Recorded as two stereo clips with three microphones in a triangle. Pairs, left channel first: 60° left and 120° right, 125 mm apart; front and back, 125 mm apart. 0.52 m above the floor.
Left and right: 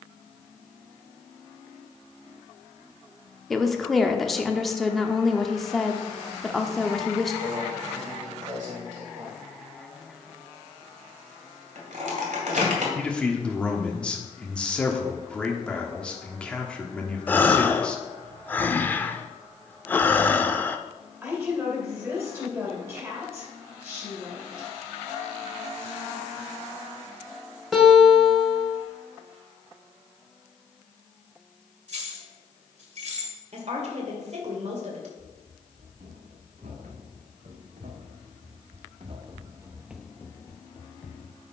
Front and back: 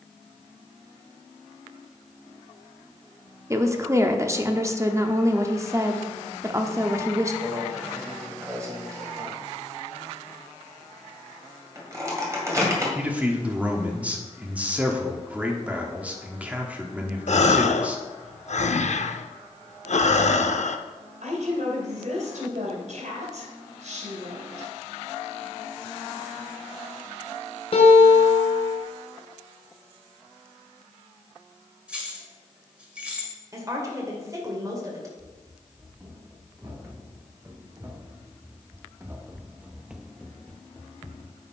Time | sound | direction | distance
3.5 | a woman speaking | 145° left | 0.7 m
7.4 | a microwave | 115° right | 1.9 m
12.9 | a man speaking | 125° left | 1.0 m
17.3 | a gasp | 15° right | 0.5 m
21.2 | a woman speaking | 175° left | 3 m
27.7 | a guitar | 30° right | 1.6 m
31.9 | keys jangling | 100° right | 1.6 m
33.5 | a woman speaking | 120° right | 2 m
35.2 | running footsteps | 110° right | 3 m